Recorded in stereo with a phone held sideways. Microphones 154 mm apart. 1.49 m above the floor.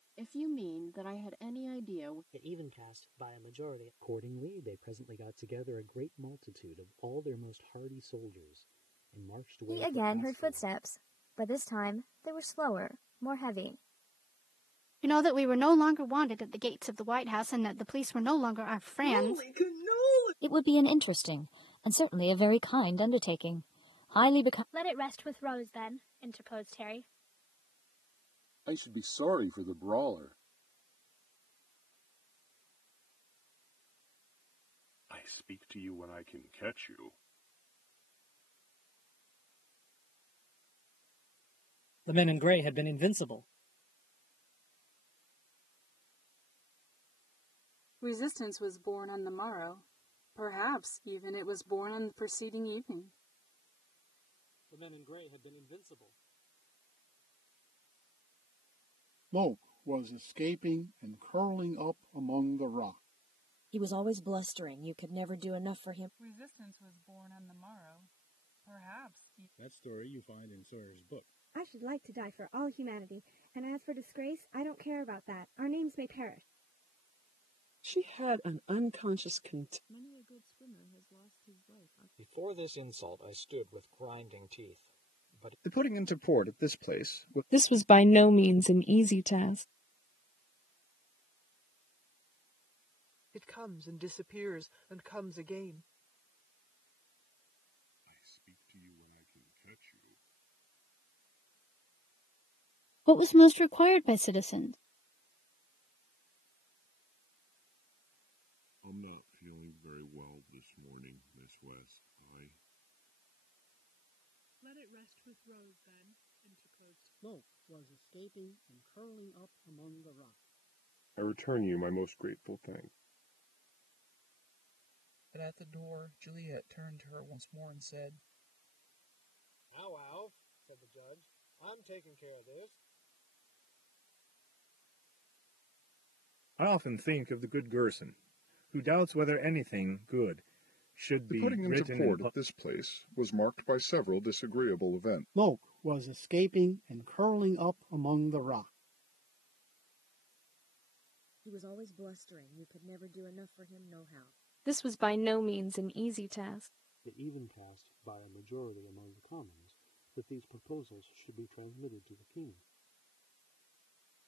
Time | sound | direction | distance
0.2 | a woman speaking | centre (ahead or behind) | ?
2.3 | a man speaking | 45° right (ahead or behind) | ?
4.0 | a man speaking | 70° right (ahead or behind) | ?
9.7 | a woman speaking | 20° left (ahead or behind) | ?
15.0 | a woman speaking | centre (ahead or behind) | ?
19.0 | a woman speaking | 70° left (ahead or behind) | ?
20.4 | a woman speaking | 30° left (ahead or behind) | ?
24.7 | a woman speaking | 10° left (ahead or behind) | ?
28.7 | a man speaking | 25° right (ahead or behind) | ?
35.1 | a man speaking | 10° left (ahead or behind) | ?
42.1 | a man speaking | 55° left (ahead or behind) | ?
48.0 | a woman speaking | 20° left (ahead or behind) | ?
54.7 | a man speaking | 35° left (ahead or behind) | ?
59.3 | a man speaking | 55° right (ahead or behind) | ?
63.7 | a woman speaking | 35° right (ahead or behind) | ?
66.2 | a woman speaking | 10° right (ahead or behind) | ?
69.6 | a man speaking | 50° left (ahead or behind) | ?
71.5 | a woman speaking | 65° right (ahead or behind) | ?
77.8 | a woman speaking | 45° right (ahead or behind) | ?
79.9 | a woman speaking | 25° left (ahead or behind) | ?
82.2 | a man speaking | 40° right (ahead or behind) | ?
85.7 | a man speaking | 65° left (ahead or behind) | ?
87.5 | a woman speaking | 50° left (ahead or behind) | ?
93.3 | a woman speaking | 10° right (ahead or behind) | ?
98.1 | a man speaking | 85° right | ?
103.1 | a woman speaking | 45° left (ahead or behind) | ?
108.8 | a man speaking | 65° right (ahead or behind) | ?
114.6 | a woman speaking | 65° right (ahead or behind) | ?
117.2 | a man speaking | 30° left (ahead or behind) | ?
121.2 | a man speaking | 65° left (ahead or behind) | ?
125.3 | a woman speaking | 85° right | ?
129.7 | a man speaking | 45° left (ahead or behind) | ?
136.6 | a man speaking | 75° right (ahead or behind) | ?
141.3 | a man speaking | 75° left (ahead or behind) | ?
145.3 | a man speaking | 50° right (ahead or behind) | ?
151.4 | a woman speaking | 25° right (ahead or behind) | ?
154.7 | a woman speaking | centre (ahead or behind) | ?
157.1 | a man speaking | 45° left (ahead or behind) | ?